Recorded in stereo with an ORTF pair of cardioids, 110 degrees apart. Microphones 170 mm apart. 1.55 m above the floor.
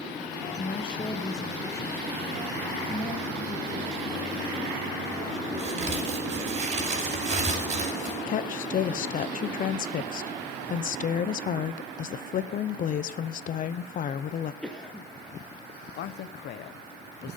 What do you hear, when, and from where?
0.6 s a woman speaking: 35° left, 1.7 m; by 6.5 s straight ahead, 7.5 m
5.5 s a crack: 40° right, 5.5 m
8.3 s a woman speaking: 45° left, 0.7 m
14.6 s a cough: 5° left, 1.3 m
16.0 s a man speaking: 70° left, 0.9 m